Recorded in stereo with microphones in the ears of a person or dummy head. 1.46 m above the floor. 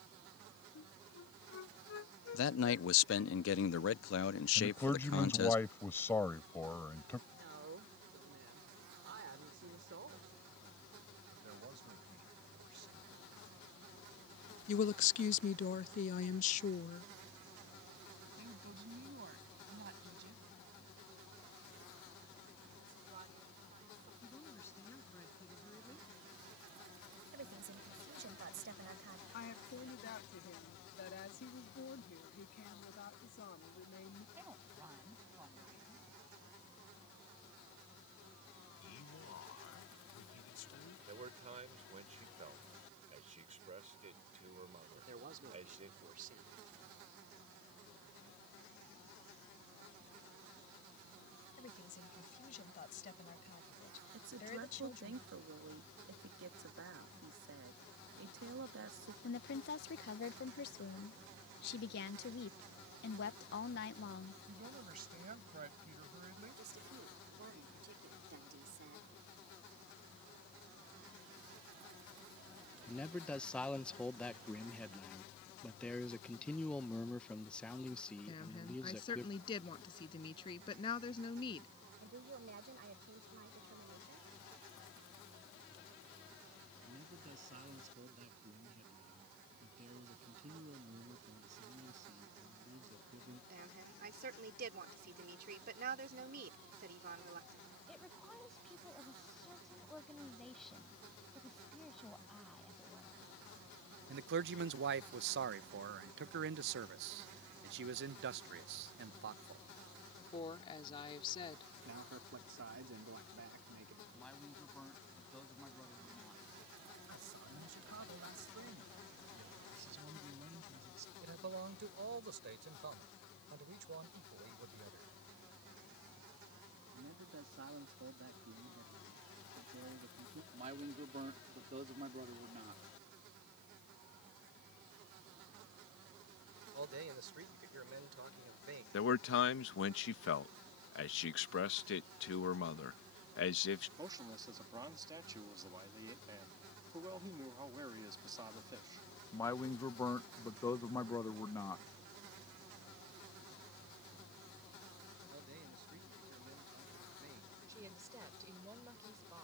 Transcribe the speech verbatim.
That night was spent in getting the Red Cloud in shape for the contest. The clergyman's wife was sorry for her and took... No, no, I haven't seen a soul. There was no Peter. You will excuse me, Dorothy, I am sure. You would go to New York, not Egypt. You don't understand, right, Peter, really? Everything's in confusion about Stefan Arkady. I have pointed out to him that as he was born here, he can, without dishonor, remain... They don't run, run, There were times when she felt, as she expressed it to her mother, there was no as if foreseen. Everything's in confusion about Stefan Arkady. It's a dreadful thing for Willie if he gets about, he said. A tale of that... When the princess recovered from her swoon, she began to weep, and wept all night long. You don't understand, cried Peter hurriedly. Just a few, one in particular, Dundee said. Never does silence hold that grim headline, but there is a continual murmur from the sounding sea. Damn and him. I certainly did want to see Dimitri, but now there's no need. And do you imagine I have changed my determination? Never does silence hold that grim headline, but there is a continual murmur from the sounding sea and leaves a quivering... Damn him. I certainly did want to see Dimitri, but now there's no need, said Ivan reluctantly. It requires people of a certain organization, with a spiritual eye, as it were. And the clergyman's wife was sorry for her and took her into service, and she was industrious and thoughtful. For, as I have said, now her flick sides and black back make it. My wings were burnt, those of my brother were not. I saw him in Chicago last spring. This is one of the arrangements. It had belonged to all the states in common, and to each one equally with the other. Never does silence hold that green headline. There is a complete... My wings were burnt, but those of my brother were not. All day in the street, you could hear men talking of fame. There were times when she felt, as she expressed it to her mother, as if... Motionless as a bronze statue was the wily ape-man, for well he knew how wary is beside a fish. My wings were burnt, but those of my brother were not. All day in the street, you could hear men talking of fame. She had stepped in one lucky spot.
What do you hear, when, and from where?
0.8 s a flute: 70° left (ahead or behind)
2.3 s a man speaking: 70° left (ahead or behind)
4.5 s a man speaking: 10° left (ahead or behind)
7.3 s a man speaking: 60° right (ahead or behind)
11.3 s a man speaking: 50° right (ahead or behind)
14.7 s a woman speaking: 40° left (ahead or behind)
18.4 s a woman speaking: 70° right (ahead or behind)
22.7 s a woman speaking: 35° right (ahead or behind)
24.2 s a man speaking: 10° left (ahead or behind)
27.3 s a woman speaking: 55° right (ahead or behind)
29.3 s a woman speaking: 70° left (ahead or behind)
34.4 s a woman speaking: 20° right (ahead or behind)
38.8 s a man speaking: 80° left
41.1 s a man speaking: 35° right (ahead or behind)
45.0 s a man speaking: 55° right (ahead or behind)
51.6 s a woman speaking: 40° left (ahead or behind)
54.1 s a woman speaking: 65° right (ahead or behind)
59.2 s a woman speaking: 60° left (ahead or behind)
64.5 s a man speaking: 45° right (ahead or behind)
66.6 s a woman speaking: 50° right (ahead or behind)
72.9 s a man speaking: centre (ahead or behind)
78.3 s a woman speaking: 25° left (ahead or behind)
82.0 s a woman speaking: 55° right (ahead or behind)
86.8 s a man speaking: 50° right (ahead or behind)
93.5 s a woman speaking: 65° right (ahead or behind)
97.9 s a woman speaking: 5° right (ahead or behind)
104.1 s a man speaking: 60° right (ahead or behind)
110.3 s a woman speaking: 25° left (ahead or behind)
111.8 s a man speaking: 80° right
114.1 s a man speaking: centre (ahead or behind)
117.1 s a man speaking: 80° right
119.7 s a man speaking: 50° right (ahead or behind)
121.2 s a man speaking: 55° right (ahead or behind)
126.9 s a man speaking: 85° right
130.5 s a man speaking: 50° right (ahead or behind)
136.7 s a man speaking: 85° right
138.9 s a man speaking: 70° left (ahead or behind)
144.0 s a man speaking: 30° right (ahead or behind)
149.3 s a man speaking: 25° left (ahead or behind)
155.3 s a man speaking: 60° right (ahead or behind)
157.7 s a woman speaking: 25° right (ahead or behind)